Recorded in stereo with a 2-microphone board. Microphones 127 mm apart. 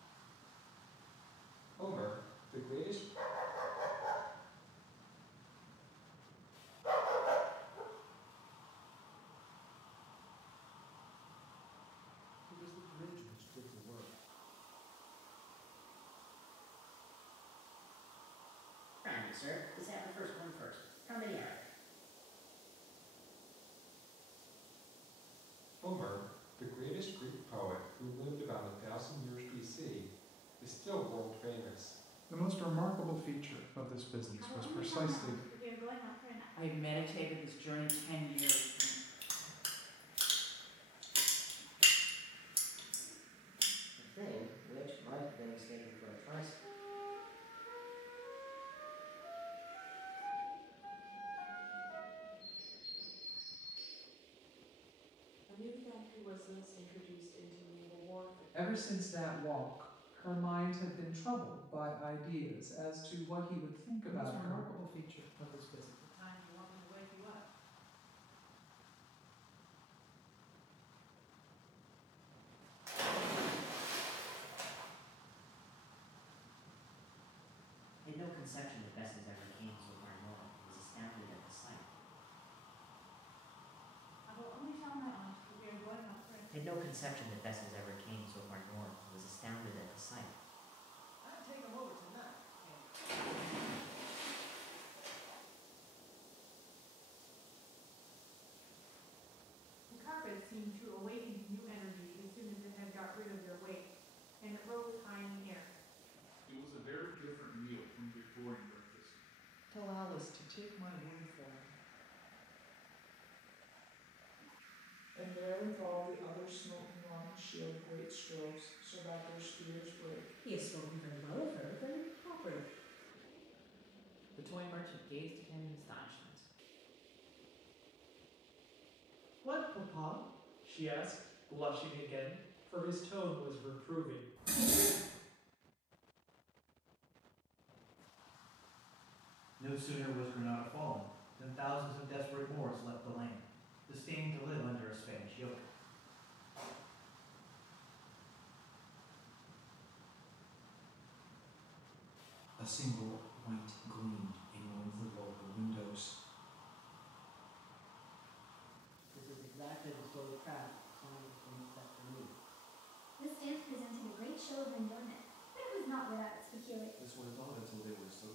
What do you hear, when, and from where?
1.8 s a man speaking: 45° left (ahead or behind), 1.4 m
3.1 s a dog barking: 30° left (ahead or behind), 1.8 m
12.5 s a man speaking: 5° left (ahead or behind), 0.7 m
19.0 s a man speaking: 20° right (ahead or behind), 1.8 m
25.8 s a man speaking: 5° right (ahead or behind), 1.4 m
32.3 s a man speaking: 5° right (ahead or behind), 0.5 m
34.4 s a woman speaking: 35° right (ahead or behind), 1.0 m
36.6 s a woman speaking: 45° left (ahead or behind), 0.7 m
37.9 s crushing: 45° right (ahead or behind), 0.5 m
44.0 s a man speaking: 35° right (ahead or behind), 0.7 m
46.6 s a flute: 30° left (ahead or behind), 0.7 m
52.4 s a bird: 5° left (ahead or behind), 1.3 m
55.5 s a woman speaking: 60° left (ahead or behind), 1.6 m
58.5 s a woman speaking: 10° left (ahead or behind), 1.4 m
64.1 s a man speaking: 50° left (ahead or behind), 0.6 m
66.0 s a man speaking: 40° right (ahead or behind), 0.7 m
72.9 s a splash: 20° right (ahead or behind), 0.6 m
78.0 s a man speaking: 35° left (ahead or behind), 1.2 m
84.3 s a woman speaking: 65° left (ahead or behind), 1.4 m
86.5 s a man speaking: 5° left (ahead or behind), 0.7 m
91.2 s a man speaking: 30° right (ahead or behind), 0.6 m
92.9 s a splash: 60° right (ahead or behind), 0.8 m
99.9 s a woman speaking: 15° right (ahead or behind), 0.9 m
106.5 s a man speaking: 40° left (ahead or behind), 1.5 m
109.7 s a woman speaking: 35° left (ahead or behind), 0.5 m
115.2 s a woman speaking: 55° right (ahead or behind), 1.2 m
120.5 s a woman speaking: 40° left (ahead or behind), 0.7 m
124.4 s a woman speaking: 25° left (ahead or behind), 0.5 m
129.4 s a woman speaking: 10° right (ahead or behind), 1.5 m
134.4 s a zipper: 40° right (ahead or behind), 0.5 m
139.6 s a man speaking: centre (ahead or behind), 1.2 m
146.6 s a pop: 15° left (ahead or behind), 2.0 m
152.6 s a man speaking: 10° left (ahead or behind), 1.9 m
159.1 s a man speaking: 20° right (ahead or behind), 1.3 m
163.2 s a woman speaking: 40° left (ahead or behind), 1.1 m
167.0 s a man speaking: 45° left (ahead or behind), 0.8 m